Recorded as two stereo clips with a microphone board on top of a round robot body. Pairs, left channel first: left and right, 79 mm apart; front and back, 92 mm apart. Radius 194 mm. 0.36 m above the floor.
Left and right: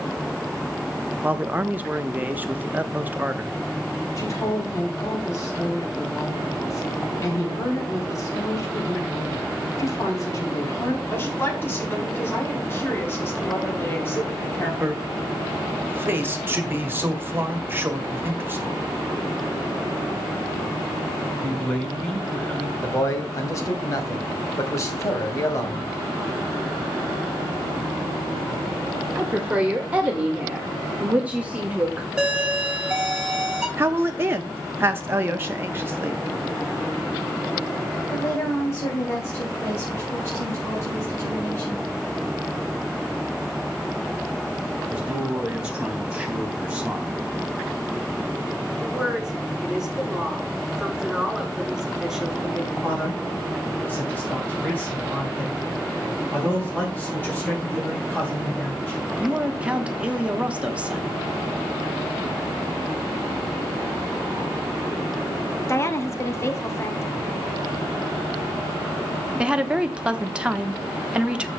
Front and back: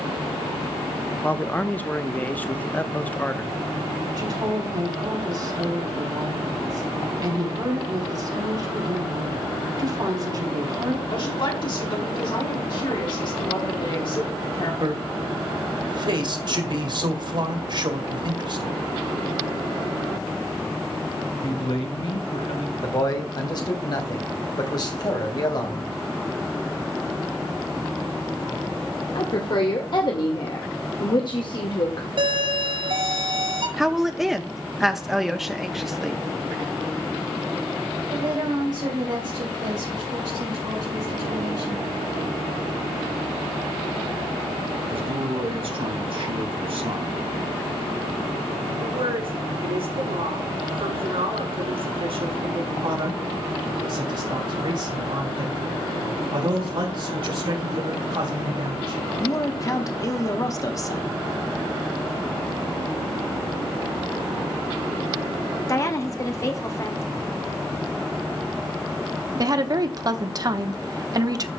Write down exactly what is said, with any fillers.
while the armies were engaged with the utmost ardor. She told him how the stove for walnuts, and he heard it with the stove for women. Do you find such a good art? I should like to see them because I am curious as to whether they exhibit the character. Her face should be so flat, short, and interesting. You blame me for coming? The boy understood nothing, but was thoroughly alarmed. I prefer your editing air, in which you seem to have... How will it end? Asked Alyosha anxiously. Later on, certain deaths took place, which forced him to alter his determination. As Leroy is trying to shield her son. The word is the law. For Canal or police official in the Father, said to stop racing on them. Are those lights which are certain to be causing the damage? You are Count Ilya Rostov's son. Diana has been a faithful friend. They had a very pleasant time and returned.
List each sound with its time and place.
1.2 s a man speaking: 50° right, 1.2 m
4.2 s a woman speaking: 135° left, 4.5 m
11.1 s a woman speaking: 30° left, 5 m
14.8 s a man speaking: 150° right, 2 m
21.4 s a man speaking: 10° left, 3 m
22.8 s a man speaking: 40° left, 3 m
29.1 s a woman speaking: 20° right, 1.9 m
32.2 s a doorbell: 175° right, 4.5 m
33.8 s a woman speaking: 95° right, 1.2 m
38.1 s a woman speaking: 145° left, 3.5 m
44.9 s a man speaking: 165° right, 3.5 m
48.8 s a woman speaking: 175° right, 6 m
52.8 s a man speaking: 155° left, 4 m
59.2 s a man speaking: 25° right, 1.5 m
65.7 s a woman speaking: 45° left, 1.9 m
69.4 s a woman speaking: 160° right, 1.2 m